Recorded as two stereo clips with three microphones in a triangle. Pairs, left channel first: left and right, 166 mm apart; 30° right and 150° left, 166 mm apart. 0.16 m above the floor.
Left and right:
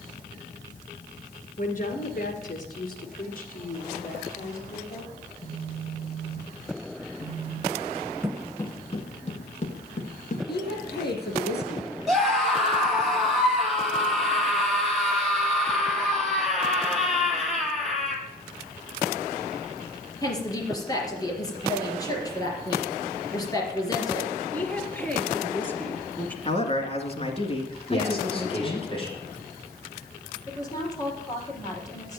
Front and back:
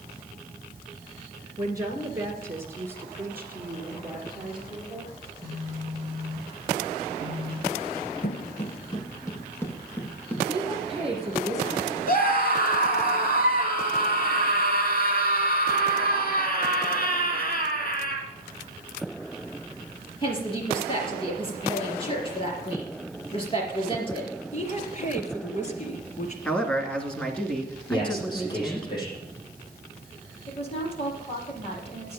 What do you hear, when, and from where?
1.6 s a woman speaking: 85° left, 2 m; by 5.1 s 65° left, 4.5 m
5.2 s a phone buzzing: 35° left, 6.5 m
8.2 s footsteps: 15° right, 0.6 m; by 10.4 s 50° left, 3 m
10.5 s a woman speaking: 90° left, 5 m
12.1 s a scream: straight ahead, 4.5 m
20.2 s a woman speaking: 25° left, 4 m
24.5 s a woman speaking: 10° left, 3 m
26.4 s a man speaking: 50° left, 2 m
27.9 s a man speaking: 30° left, 7.5 m
30.5 s a woman speaking: 20° left, 5 m